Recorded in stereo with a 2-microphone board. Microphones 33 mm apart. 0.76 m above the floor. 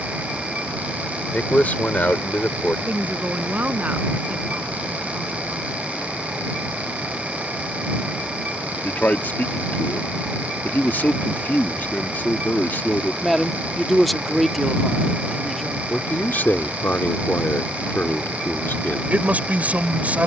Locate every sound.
1.3 s a man speaking: 55° left (ahead or behind)
2.9 s a woman speaking: 50° right (ahead or behind)
8.8 s a man speaking: 65° left (ahead or behind)
13.2 s a man speaking: 5° left (ahead or behind)
15.9 s a man speaking: 70° left (ahead or behind)
19.1 s a man speaking: 50° right (ahead or behind)